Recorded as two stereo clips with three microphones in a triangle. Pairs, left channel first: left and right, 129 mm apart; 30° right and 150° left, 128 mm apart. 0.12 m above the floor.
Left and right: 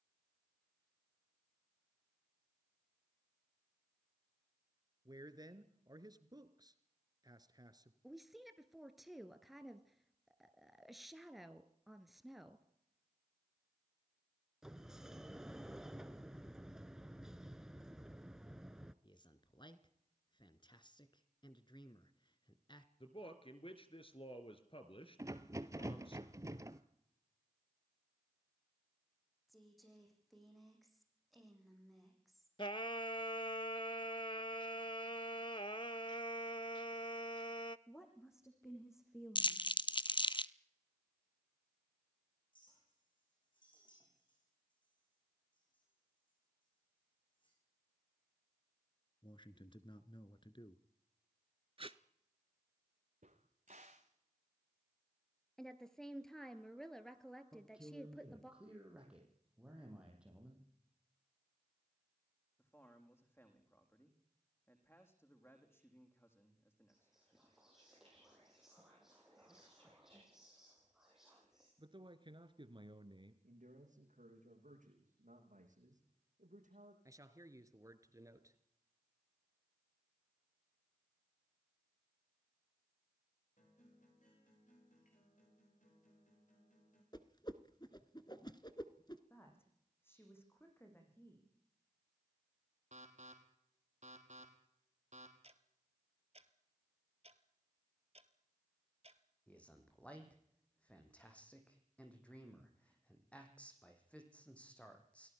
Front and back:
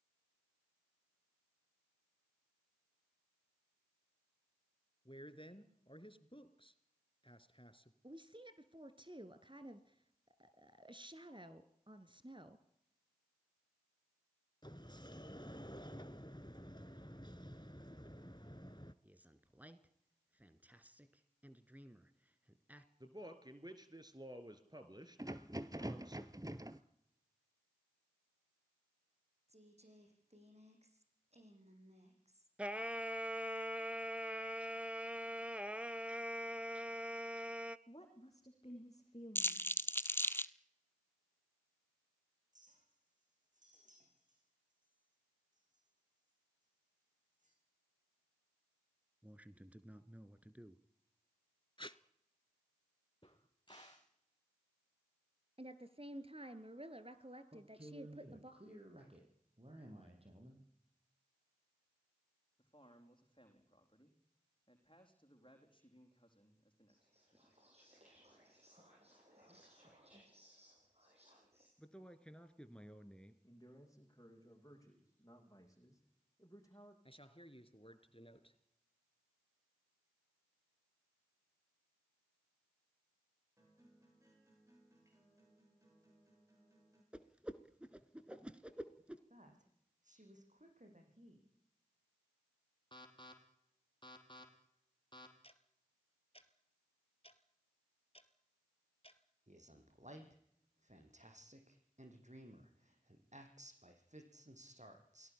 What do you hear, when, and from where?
5.0 s a man speaking: 45° right, 2 m
8.0 s a woman speaking: straight behind, 1.6 m
14.6 s a sliding door: 5° right, 0.9 m
19.0 s a man speaking: 80° left, 1.8 m
23.0 s a man speaking: 105° left, 2.5 m
25.2 s a rattle: 150° right, 1.2 m
29.5 s a woman speaking: straight behind, 7 m
32.6 s singing: 75° left, 0.6 m
37.9 s a woman speaking: 20° left, 4 m
39.4 s crumpling: 40° left, 0.7 m
42.5 s a clink: 140° left, 7.5 m
49.2 s a man speaking: 75° left, 1.5 m
51.8 s tape being pulled: 65° right, 0.8 m
53.2 s a crack: 80° right, 4 m
55.6 s a woman speaking: 175° left, 1.9 m
57.5 s a man speaking: 170° right, 5 m
62.6 s a man speaking: 20° left, 5.5 m
66.9 s whispering: 175° right, 6 m
71.8 s a man speaking: 110° right, 2 m
73.4 s a man speaking: 95° right, 8 m
77.0 s a man speaking: 35° right, 2.5 m
83.6 s a guitar: 85° left, 10 m
87.1 s a whoosh: 75° left, 1.3 m
89.3 s a woman speaking: 165° left, 7.5 m
92.9 s an alarm: 80° right, 3.5 m
95.4 s ticking: 65° right, 1.6 m
99.5 s a man speaking: 170° left, 5 m